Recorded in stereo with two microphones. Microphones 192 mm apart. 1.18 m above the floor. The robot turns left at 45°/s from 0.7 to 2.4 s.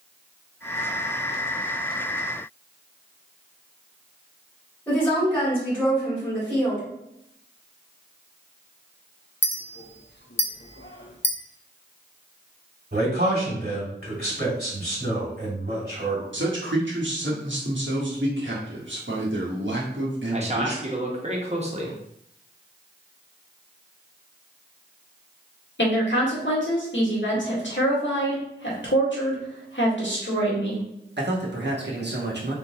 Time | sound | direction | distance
4.9 | a woman speaking | 10° left (ahead or behind) | 2.5 m
9.4 | a clink | 65° left (ahead or behind) | 0.7 m
12.9 | a man speaking | 60° right (ahead or behind) | 2.5 m
16.3 | a man speaking | 80° right | 1.3 m
20.3 | a man speaking | 35° right (ahead or behind) | 1.1 m
25.8 | a woman speaking | 80° left | 1.7 m
31.2 | a man speaking | 65° right (ahead or behind) | 1.4 m